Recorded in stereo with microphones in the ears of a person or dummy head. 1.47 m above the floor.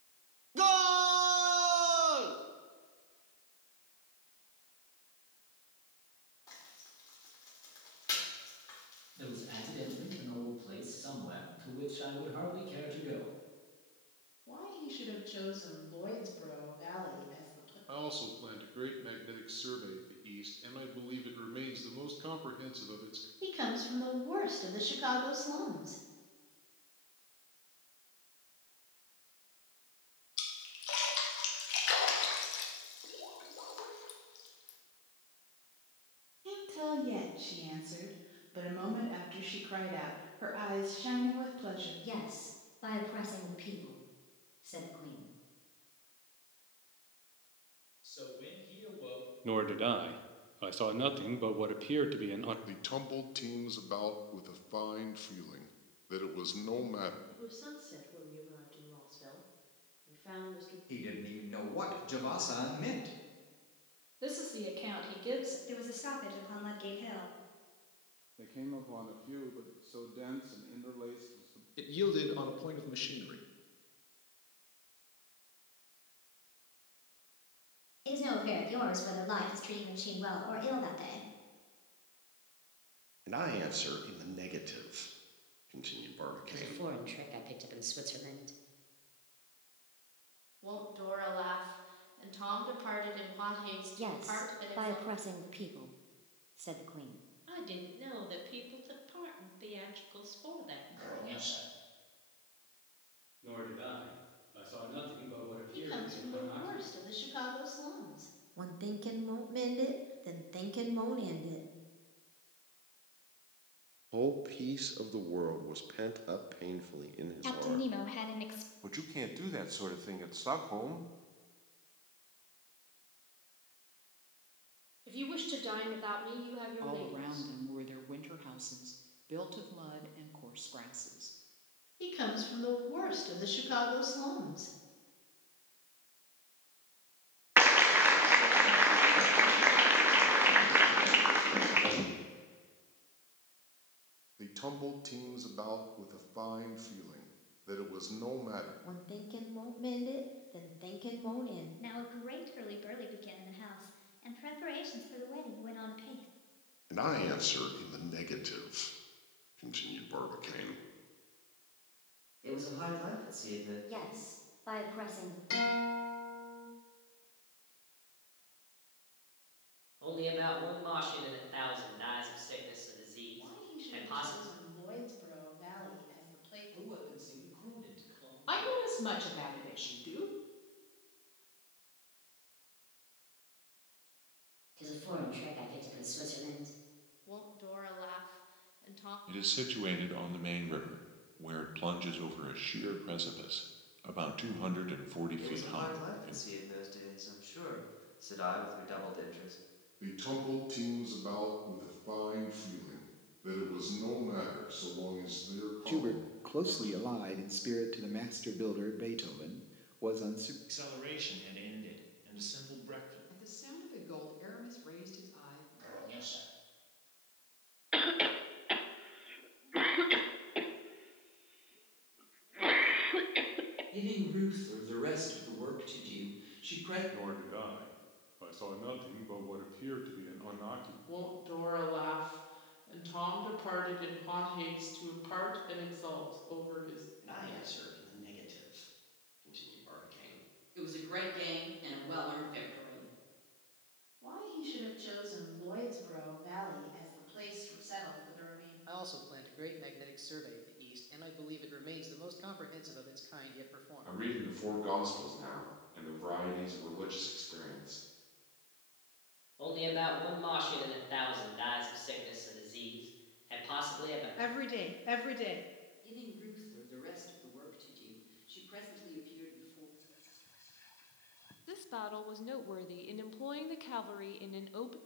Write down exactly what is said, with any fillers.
It was accidentally an old place somewhere to which I would hardly care to go. Why he should have chosen Lloydsboro Valley as the place. I also planned a great magnetic survey of the East, and I believe it remains the most comprehensive of its. He comes from the worst of the Chicago slums. Can't tell yet, she answered, but a moment after she cried out, her eyes shining with pleasure. Yes, by oppressing the people, said the queen. So when he awoke... Nor did I. I saw nothing but what appeared to be an... He tumbled teams about with a fine feeling that it was no matter. It was sunset when we arrived in Rossville. We found Mister He didn't even know what Javasan meant. This is the account he gives. There was a stoppage upon Ludgate Hill. They came upon a few, but so dense and interlaced was the... It yielded on a point of machinery. It is no affair of yours whether life is treating the machine well or ill that day. And I answer in the negative, continued Barbicane. It's a foreign trick I picked up in Switzerland. Won't Dora laugh? And Tom departed in hot haste to yes, part in by oppressing the people, said the queen. I didn't know that people took part in theatricals for that. Girls. Nor did I. I saw nothing but what appeared. He comes from the worst of the Chicago slums. When thinking won't mend it, then thinking won't end it. The whole piece of the world was pent up painfully in his Captain heart. Captain Nemo had an ex- But you can't do that sort of thing at Stockholm. If you wish to dine without me, you have your All ladies. Around them were their winter houses, built of mud and coarse grasses. He comes from the worst of the Chicago slums. They tumbled teams about with a fine feeling that it was no matter. When thinking won't mend it, then thinking won't end. Now a great hurly-burly began in the house, and preparations for the wedding went on apace. And I answer in the negative, continued Barbicane. It was a high life at sea that... Yes, by oppressing... Only about one Martian in a thousand dies of sickness or disease. Why he should have chosen Lloydsboro Valley as the place... The weapons seem crude to clone. I know as much about it as you do. It is a foreign trick I picked up in Switzerland. Won't Dora laugh and talk? It is situated on the main river, where it plunges over a sheer precipice, about two hundred forty feet high. It was a hard life at sea in those days, I'm sure, said I with redoubled interest. They tumbled teams about with a fine feeling that it was no matter so long as their... Schubert, closely allied in spirit to the master builder Beethoven, was uncertain. Acceleration had ended, and a simple breakfast. At the sound of the gold, Aramis raised his eye. Yes, sir. Giving Ruth or the rest of the work to do, she pressed. Nor did I. I saw nothing but what appeared to be an unoccupied. Won't Dora laugh? And Tom departed in hot haste to impart and exult over his... And I answer in the negative, continued Barbicane. It was a great game and a well-earned victory. Why he should have chosen Lloydsboro Valley as the place to settle for the remaining... I also planned a great magnetic survey of the East, and I believe it remains the most comprehensive of its kind yet performed. I'm reading the four Gospels now, and the varieties of religious experience. Only about one Martian in a thousand dies of sickness or disease, and possibly ever. Every day, every day. Giving Ruth or the rest of the work to do, she presently appeared before... This battle was noteworthy in employing the cavalry in an open...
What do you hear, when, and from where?
0.6 s a shout: 35° right (ahead or behind), 0.5 m
6.5 s frying: 15° left (ahead or behind), 3 m
9.2 s a man speaking: 55° right (ahead or behind), 3 m
14.5 s a woman speaking: 40° left (ahead or behind), 3 m
17.9 s a man speaking: 25° right (ahead or behind), 0.7 m
23.4 s a woman speaking: 20° right (ahead or behind), 1.8 m
30.4 s a splash: 60° left (ahead or behind), 1.2 m
36.5 s a woman speaking: 25° right (ahead or behind), 1.1 m
42.0 s a woman speaking: 45° left (ahead or behind), 3 m
48.0 s a man speaking: 40° left (ahead or behind), 4 m
49.4 s a man speaking: 40° right (ahead or behind), 0.6 m
52.7 s a man speaking: 45° left (ahead or behind), 0.7 m
57.3 s a woman speaking: 10° right (ahead or behind), 2.5 m
60.9 s a man speaking: 65° left (ahead or behind), 1.7 m
64.2 s a woman speaking: 20° right (ahead or behind), 1.9 m
65.7 s a woman speaking: 40° left (ahead or behind), 3 m
68.4 s a man speaking: 25° right (ahead or behind), 0.6 m
71.8 s a man speaking: 70° left (ahead or behind), 0.8 m
78.0 s a woman speaking: 80° left, 1.9 m
83.3 s a man speaking: 50° right (ahead or behind), 0.8 m
86.5 s a woman speaking: 50° right (ahead or behind), 1.0 m
90.6 s a woman speaking: 75° right (ahead or behind), 2 m
94.0 s a woman speaking: 25° right (ahead or behind), 0.7 m
97.5 s a woman speaking: 40° right (ahead or behind), 1.6 m
100.9 s a man speaking: 50° right (ahead or behind), 2 m
103.4 s a man speaking: 55° right (ahead or behind), 3.5 m
105.7 s a woman speaking: 20° left (ahead or behind), 2.5 m
108.6 s a woman speaking: 60° right (ahead or behind), 0.9 m
114.1 s a man speaking: 45° right (ahead or behind), 0.6 m
117.4 s a woman speaking: 40° left (ahead or behind), 1.0 m
118.8 s a man speaking: 15° right (ahead or behind), 0.5 m
125.1 s a woman speaking: 20° right (ahead or behind), 1.1 m
126.8 s a woman speaking: 35° right (ahead or behind), 0.8 m
132.0 s a woman speaking: 55° left (ahead or behind), 2.5 m
137.6 s a clap: 10° right (ahead or behind), 0.6 m
144.4 s a man speaking: 15° right (ahead or behind), 0.7 m
148.8 s a woman speaking: 20° left (ahead or behind), 1.0 m
151.8 s a woman speaking: 45° left (ahead or behind), 1.5 m
156.9 s a man speaking: 75° left (ahead or behind), 1.0 m
162.4 s a man speaking: 55° right (ahead or behind), 3.5 m
163.9 s a woman speaking: 5° left (ahead or behind), 1.8 m
165.5 s a guitar: 70° left (ahead or behind), 2.5 m
170.0 s a man speaking: 75° right (ahead or behind), 2 m
173.4 s a woman speaking: 35° left (ahead or behind), 3 m
176.7 s a man speaking: 45° right (ahead or behind), 3.5 m
178.5 s a woman speaking: 30° left (ahead or behind), 1.5 m
184.8 s a woman speaking: 80° right, 4 m
187.3 s a woman speaking: 50° left (ahead or behind), 1.4 m
189.3 s a man speaking: 35° right (ahead or behind), 0.9 m
195.4 s a man speaking: 90° left, 1.9 m
200.0 s a man speaking: 30° right (ahead or behind), 1.5 m
205.9 s a man speaking: 15° right (ahead or behind), 0.7 m
210.6 s a man speaking: 55° right (ahead or behind), 1.6 m
213.3 s a woman speaking: 80° left, 1.8 m
215.7 s a man speaking: 60° right (ahead or behind), 3.5 m
217.9 s a cough: 5° right (ahead or behind), 0.9 m
223.9 s a woman speaking: 30° right (ahead or behind), 2 m
227.1 s a man speaking: 20° right (ahead or behind), 1.0 m
231.1 s a woman speaking: 25° left (ahead or behind), 2.5 m
237.2 s a man speaking: 40° left (ahead or behind), 3.5 m
240.8 s a woman speaking: 55° right (ahead or behind), 4 m
244.2 s a woman speaking: 80° right, 3.5 m
248.9 s a man speaking: 20° right (ahead or behind), 0.7 m
254.1 s a man speaking: 25° right (ahead or behind), 1.9 m
259.6 s a man speaking: 30° left (ahead or behind), 2.5 m
264.4 s a woman speaking: 40° left (ahead or behind), 0.7 m
266.0 s a woman speaking: 20° left (ahead or behind), 3 m
269.9 s whispering: 15° left (ahead or behind), 0.6 m
271.7 s a woman speaking: 65° left (ahead or behind), 0.6 m